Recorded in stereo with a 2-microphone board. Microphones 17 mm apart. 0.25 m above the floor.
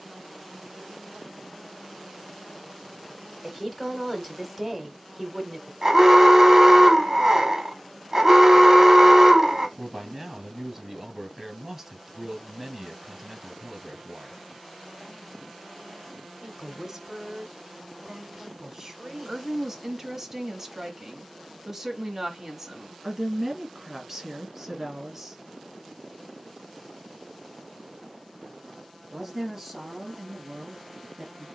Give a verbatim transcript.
If he'd gone on to this day, he wouldn't have... For by now, the news of the Auber affair must have thrilled many a continental telegraph wire. People whispered, people shrieked. Irving was interesting and striking, though certainly not handsome. Are there many Krapps here? Said Alice. Was there a sorrow in the world that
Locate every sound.
3.4 s a woman speaking: 5° left (ahead or behind), 1.1 m
5.8 s an alarm: 20° right (ahead or behind), 1.1 m
9.8 s a man speaking: 15° right (ahead or behind), 1.6 m
16.4 s a woman speaking: 10° right (ahead or behind), 1.0 m
19.2 s a woman speaking: 25° right (ahead or behind), 1.2 m
23.0 s a woman speaking: 20° right (ahead or behind), 1.7 m
29.1 s a woman speaking: 20° right (ahead or behind), 2 m